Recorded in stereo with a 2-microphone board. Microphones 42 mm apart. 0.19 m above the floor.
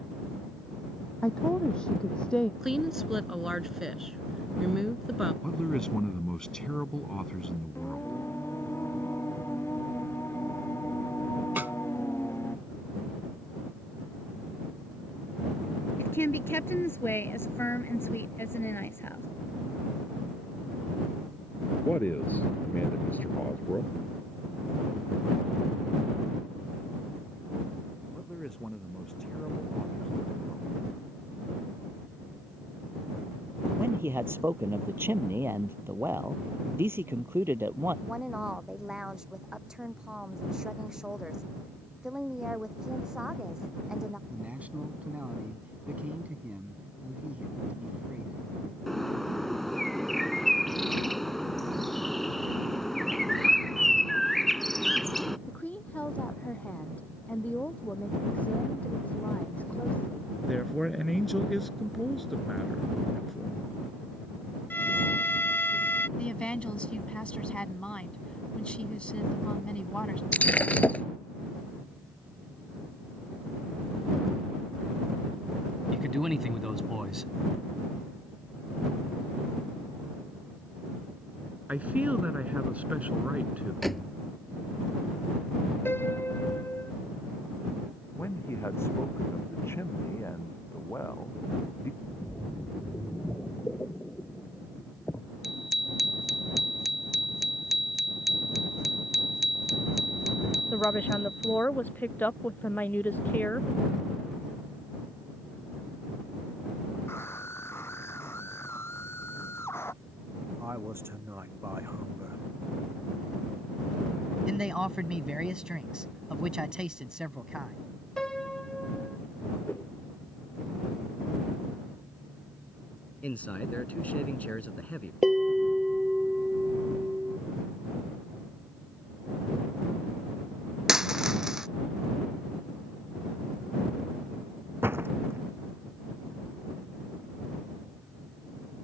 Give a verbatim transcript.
I told her she could stay. Clean and split a large fish. Remove the bone. Butler is one of the most terrible authors in the world. It can be kept in this way as firm and sweet as in an ice house. What is? Demanded Mister Bosworth. Butler is one of the most terrible authors in the world. When he had spoken of the chimney and the well, Vesey concluded at once. One and all, they lounged with upturned palms and shrugging shoulders, filling the air with fluent sagas and enough. National tonality that came to him when he heard to be afraid of. The queen held out her hand, and the old woman examined its lines closely. Therefore, an angel is composed of matter and form. The evangelist few pastors had in mind when she who sitteth upon many waters. You could do anything with those boys. I feel that I have a special right to them. When he had spoken of the chimney and the well, he... The rubbish on the floor was picked up with the minutest care. I was tonight by hunger. Then they offered me various drinks, of which I tasted several kinds. Inside, there are two shaving chairs of the heavier.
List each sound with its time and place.
1.2 s a woman speaking: 20° left (ahead or behind); by 2.5 s 25° left (ahead or behind)
2.6 s a woman speaking: 10° right (ahead or behind)
5.4 s a man speaking: 15° left (ahead or behind)
7.8 s singing: 70° left (ahead or behind)
11.6 s a snare drum: 55° right (ahead or behind)
16.0 s a woman speaking: 70° left (ahead or behind)
21.9 s a man speaking: 45° left (ahead or behind)
28.1 s a man speaking: 10° left (ahead or behind)
33.8 s a man speaking: 70° right (ahead or behind)
38.1 s a woman speaking: 15° right (ahead or behind)
44.3 s a man speaking: 35° right (ahead or behind)
48.9 s a bird: 5° left (ahead or behind)
55.5 s a woman speaking: 35° left (ahead or behind)
60.4 s a man speaking: centre (ahead or behind)
64.7 s a violin: 55° left (ahead or behind)
66.2 s a woman speaking: 30° left (ahead or behind)
70.3 s breaking glass: 35° left (ahead or behind)
75.9 s a man speaking: 10° right (ahead or behind)
81.7 s a man speaking: 35° right (ahead or behind)
83.8 s a door slam: 5° left (ahead or behind)
85.8 s a piano: 65° left (ahead or behind)
88.2 s a man speaking: 85° left
92.0 s a splash: 50° left (ahead or behind)
95.4 s a bicycle bell: 5° right (ahead or behind)
100.7 s a woman speaking: 45° left (ahead or behind)
107.1 s a scream: 80° left
110.6 s a man speaking: 75° right (ahead or behind)
114.5 s a man speaking: 20° right (ahead or behind)
118.2 s a piano: 15° left (ahead or behind)
119.7 s a whoosh: 55° left (ahead or behind)
123.2 s a man speaking: 35° left (ahead or behind)
125.2 s a bell: 5° right (ahead or behind)
130.9 s a dropped coin: 15° right (ahead or behind)
134.8 s a door slam: 65° right (ahead or behind)